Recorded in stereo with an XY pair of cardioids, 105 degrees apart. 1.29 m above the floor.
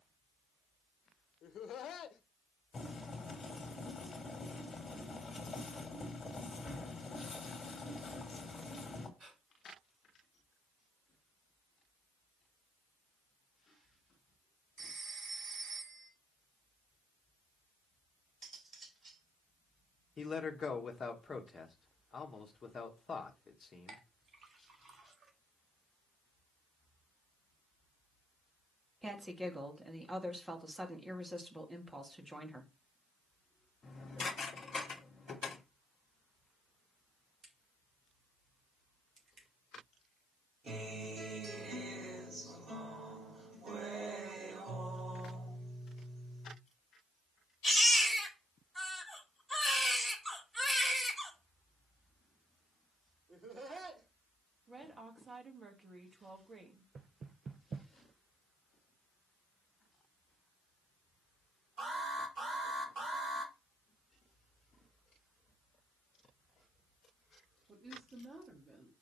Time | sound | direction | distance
1.4 | laughter | 65° left | 1.0 m
2.7 | boiling | 30° left | 2.5 m
9.2 | breathing | 35° right | 4.5 m
14.8 | a phone ringing | 50° right | 4 m
18.4 | cutlery clinking | 40° right | 4.5 m
20.2 | a man speaking | 35° left | 1.5 m
23.9 | a clink | 50° right | 1.5 m
29.0 | a woman speaking | 15° right | 2.0 m
33.8 | dishes clattering | 40° left | 1.4 m
37.4 | a crack | 50° right | 3 m
40.7 | a guitar | 55° right | 4 m
47.6 | a baby crying | 5° right | 2.5 m
53.3 | laughter | 35° right | 3.5 m
54.7 | a woman speaking | 30° right | 2 m
57.0 | knocking | 40° right | 0.8 m
61.8 | an alarm | 45° right | 3 m
67.7 | a woman speaking | 30° right | 1.9 m